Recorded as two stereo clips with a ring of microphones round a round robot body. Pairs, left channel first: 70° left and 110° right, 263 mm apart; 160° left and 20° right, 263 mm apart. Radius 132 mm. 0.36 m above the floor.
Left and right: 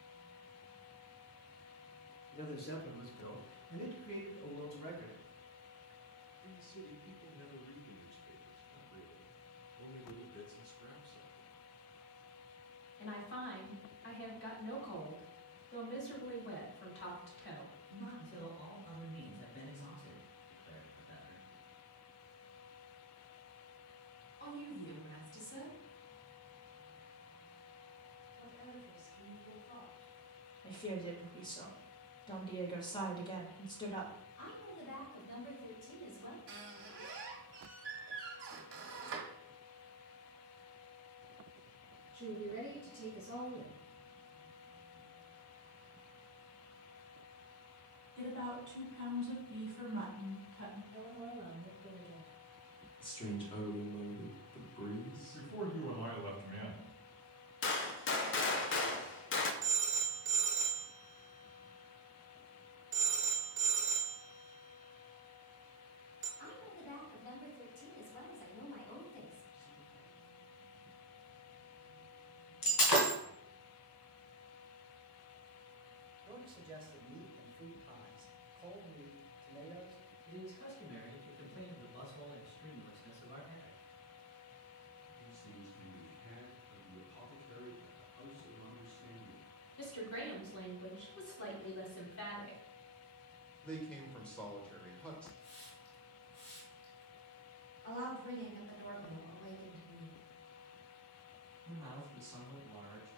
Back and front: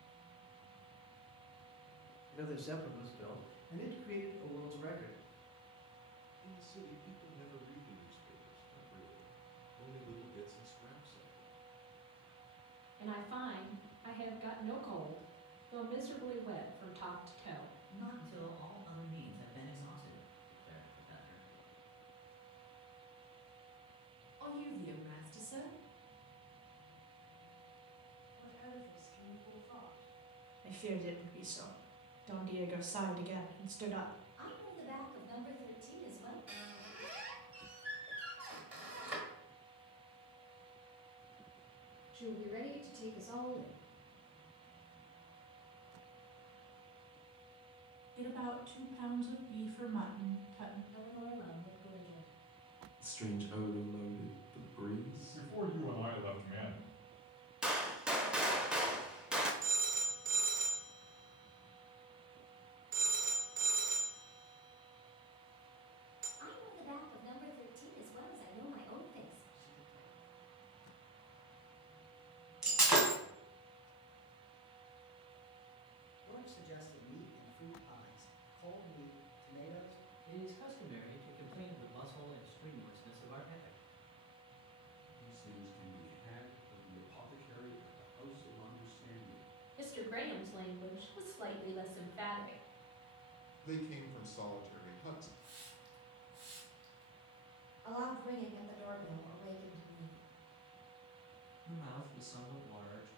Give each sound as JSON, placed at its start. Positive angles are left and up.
{"t": 2.3, "sound": "a man speaking", "azimuth_deg": 75, "distance_m": 0.9}
{"t": 6.4, "sound": "a man speaking", "azimuth_deg": 35, "distance_m": 2.5}
{"t": 13.0, "sound": "a woman speaking", "azimuth_deg": 35, "distance_m": 1.8}
{"t": 17.9, "sound": "a man speaking", "azimuth_deg": 15, "distance_m": 1.7}
{"t": 24.4, "sound": "a woman speaking", "azimuth_deg": 25, "distance_m": 2.0}
{"t": 28.4, "sound": "a woman speaking", "azimuth_deg": 55, "distance_m": 2.5}
{"t": 30.6, "sound": "a woman speaking", "azimuth_deg": 10, "distance_m": 1.0}
{"t": 34.4, "sound": "a woman speaking", "azimuth_deg": 25, "distance_m": 2.5}
{"t": 36.5, "sound": "a squeak", "azimuth_deg": -105, "distance_m": 1.3}
{"t": 42.1, "sound": "a woman speaking", "azimuth_deg": 45, "distance_m": 2.0}
{"t": 48.2, "sound": "a woman speaking", "azimuth_deg": 35, "distance_m": 2.5}
{"t": 50.9, "sound": "a woman speaking", "azimuth_deg": -165, "distance_m": 1.6}
{"t": 53.0, "sound": "a man speaking", "azimuth_deg": 50, "distance_m": 1.0}
{"t": 55.3, "sound": "a man speaking", "azimuth_deg": 45, "distance_m": 2.5}
{"t": 57.6, "sound": "a gunshot", "azimuth_deg": 60, "distance_m": 0.5}
{"t": 59.6, "sound": "a phone ringing", "azimuth_deg": -60, "distance_m": 0.8}
{"t": 66.4, "sound": "a woman speaking", "azimuth_deg": 25, "distance_m": 1.9}
{"t": 72.6, "sound": "breaking glass", "azimuth_deg": 65, "distance_m": 1.7}
{"t": 76.3, "sound": "a man speaking", "azimuth_deg": 180, "distance_m": 1.1}
{"t": 80.3, "sound": "a man speaking", "azimuth_deg": 35, "distance_m": 2.0}
{"t": 85.2, "sound": "a man speaking", "azimuth_deg": 55, "distance_m": 2.5}
{"t": 89.8, "sound": "a woman speaking", "azimuth_deg": 55, "distance_m": 2.0}
{"t": 93.6, "sound": "a man speaking", "azimuth_deg": 150, "distance_m": 1.0}
{"t": 95.4, "sound": "a hiss", "azimuth_deg": 25, "distance_m": 2.0}
{"t": 97.8, "sound": "a woman speaking", "azimuth_deg": 50, "distance_m": 1.9}
{"t": 101.7, "sound": "a man speaking", "azimuth_deg": -35, "distance_m": 1.7}